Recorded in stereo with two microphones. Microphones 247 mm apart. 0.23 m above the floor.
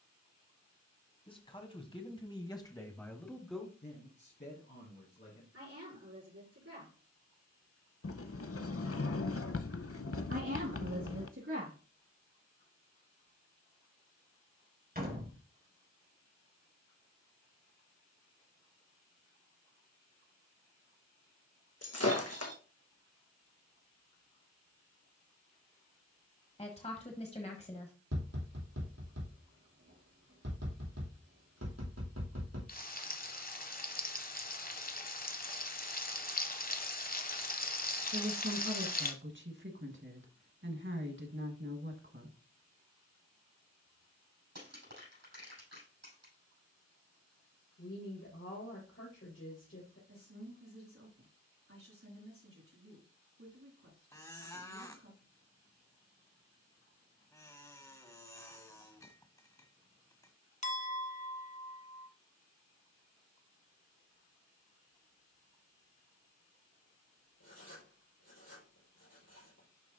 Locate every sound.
1.3 s a man speaking: 20° left (ahead or behind), 1.8 m; by 3.7 s centre (ahead or behind), 1.4 m
3.8 s a man speaking: 50° left (ahead or behind), 2.5 m
5.5 s a woman speaking: 70° right (ahead or behind), 5 m
8.0 s a sliding door: 65° left (ahead or behind), 0.5 m
10.3 s a woman speaking: 60° right (ahead or behind), 4 m
14.9 s a door slam: 35° right (ahead or behind), 2.5 m
21.8 s breaking glass: 75° left (ahead or behind), 2.0 m
26.6 s a woman speaking: 25° left (ahead or behind), 1.2 m
28.1 s tapping: 80° right, 3 m
32.7 s frying: 35° left (ahead or behind), 0.9 m
38.1 s a woman speaking: 50° right (ahead or behind), 1.4 m
44.5 s crushing: 85° right, 5 m
47.8 s a woman speaking: 60° left (ahead or behind), 4 m
50.1 s a woman speaking: 60° right (ahead or behind), 3 m
54.1 s a squeak: 15° left (ahead or behind), 1.1 m
60.6 s a clink: 30° left (ahead or behind), 1.1 m
67.4 s writing: 80° left, 5 m